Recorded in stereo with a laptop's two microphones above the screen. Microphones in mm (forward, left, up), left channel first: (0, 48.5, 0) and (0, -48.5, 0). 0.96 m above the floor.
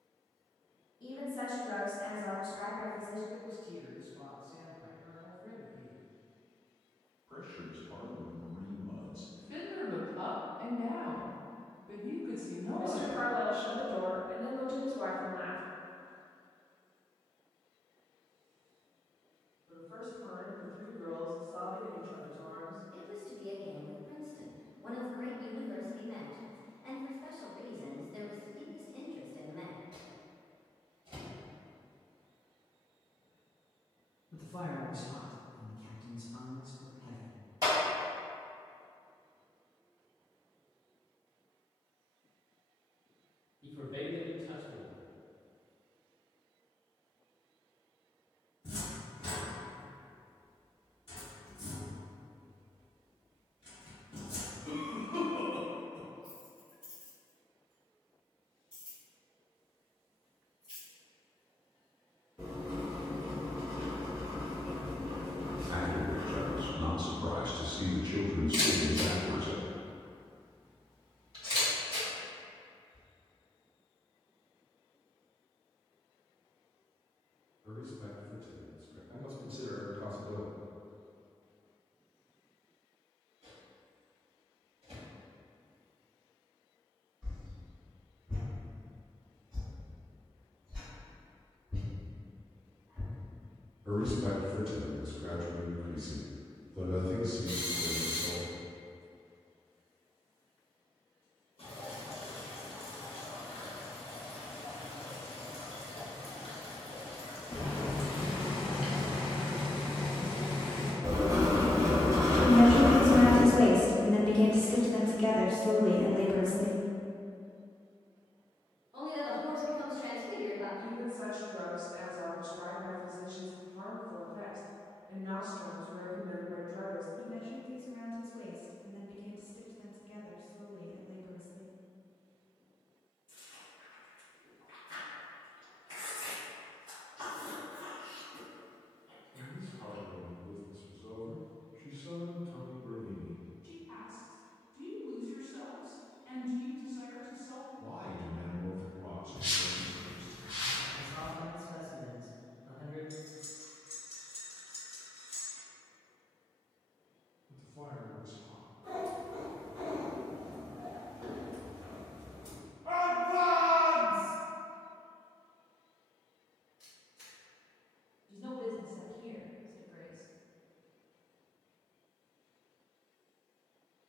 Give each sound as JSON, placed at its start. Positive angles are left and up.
{"t": 1.0, "sound": "a woman speaking", "side_deg": 45, "distance_m": 1.2}
{"t": 3.3, "sound": "a man speaking", "side_deg": -20, "distance_m": 0.9}
{"t": 7.3, "sound": "a man speaking", "side_deg": -30, "distance_m": 1.6}
{"t": 9.3, "sound": "a woman speaking", "side_deg": -30, "distance_m": 1.6}
{"t": 12.8, "sound": "a woman speaking", "side_deg": -10, "distance_m": 1.2}
{"t": 19.7, "sound": "a woman speaking", "side_deg": -15, "distance_m": 1.9}
{"t": 22.9, "sound": "a woman speaking", "side_deg": -5, "distance_m": 1.1}
{"t": 29.9, "sound": "a microwave", "side_deg": -55, "distance_m": 0.6}
{"t": 34.3, "sound": "a man speaking", "side_deg": 50, "distance_m": 0.7}
{"t": 37.6, "sound": "a clap", "side_deg": -35, "distance_m": 1.1}
{"t": 43.6, "sound": "a man speaking", "side_deg": -35, "distance_m": 0.9}
{"t": 48.6, "sound": "a cupboard door", "side_deg": 55, "distance_m": 1.0}
{"t": 54.6, "sound": "a cough", "side_deg": 30, "distance_m": 1.0}
{"t": 56.2, "sound": "keys jangling", "side_deg": -40, "distance_m": 1.3}
{"t": 62.4, "sound": "writing", "side_deg": -15, "distance_m": 1.2}
{"t": 65.7, "sound": "a man speaking", "side_deg": -45, "distance_m": 0.6}
{"t": 68.5, "sound": "a camera shutter", "side_deg": -40, "distance_m": 1.2}
{"t": 72.9, "sound": "whispering", "side_deg": -35, "distance_m": 1.4}
{"t": 77.6, "sound": "a man speaking", "side_deg": -25, "distance_m": 1.3}
{"t": 79.1, "sound": "a man speaking", "side_deg": -65, "distance_m": 0.7}
{"t": 83.4, "sound": "a microwave", "side_deg": -75, "distance_m": 1.1}
{"t": 87.2, "sound": "a whoosh", "side_deg": -10, "distance_m": 1.7}
{"t": 93.8, "sound": "a man speaking", "side_deg": -5, "distance_m": 1.4}
{"t": 97.5, "sound": "a drill", "side_deg": -20, "distance_m": 1.9}
{"t": 101.6, "sound": "dripping", "side_deg": 70, "distance_m": 0.6}
{"t": 107.5, "sound": "boiling", "side_deg": 60, "distance_m": 0.6}
{"t": 111.0, "sound": "writing", "side_deg": -30, "distance_m": 0.5}
{"t": 112.4, "sound": "a woman speaking", "side_deg": 10, "distance_m": 0.5}
{"t": 118.9, "sound": "a woman speaking", "side_deg": -45, "distance_m": 1.3}
{"t": 120.8, "sound": "a woman speaking", "side_deg": -45, "distance_m": 1.0}
{"t": 127.2, "sound": "a woman speaking", "side_deg": 70, "distance_m": 0.6}
{"t": 133.3, "sound": "chewing", "side_deg": -40, "distance_m": 1.1}
{"t": 139.3, "sound": "a man speaking", "side_deg": 15, "distance_m": 1.2}
{"t": 143.6, "sound": "a woman speaking", "side_deg": 25, "distance_m": 1.0}
{"t": 147.8, "sound": "a man speaking", "side_deg": -25, "distance_m": 0.6}
{"t": 149.3, "sound": "a whoosh", "side_deg": -55, "distance_m": 1.2}
{"t": 150.9, "sound": "a man speaking", "side_deg": -40, "distance_m": 1.6}
{"t": 153.1, "sound": "cutlery clinking", "side_deg": 85, "distance_m": 0.6}
{"t": 157.5, "sound": "a man speaking", "side_deg": -40, "distance_m": 0.7}
{"t": 158.8, "sound": "a cat meowing", "side_deg": -40, "distance_m": 1.4}
{"t": 162.8, "sound": "a shout", "side_deg": -45, "distance_m": 0.8}
{"t": 166.8, "sound": "a camera shutter", "side_deg": -5, "distance_m": 0.5}
{"t": 168.3, "sound": "a woman speaking", "side_deg": 50, "distance_m": 0.7}